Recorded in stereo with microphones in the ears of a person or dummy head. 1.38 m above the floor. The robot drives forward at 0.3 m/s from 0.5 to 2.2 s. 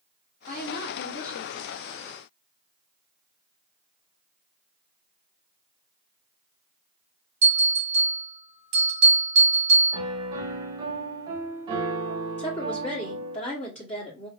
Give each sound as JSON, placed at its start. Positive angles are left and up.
{"t": 0.5, "sound": "a woman speaking", "side_deg": 60, "distance_m": 1.2}
{"t": 7.4, "sound": "a bell", "side_deg": -35, "distance_m": 1.4}
{"t": 9.9, "sound": "a piano", "side_deg": -25, "distance_m": 1.0}
{"t": 12.4, "sound": "a woman speaking", "side_deg": 35, "distance_m": 1.5}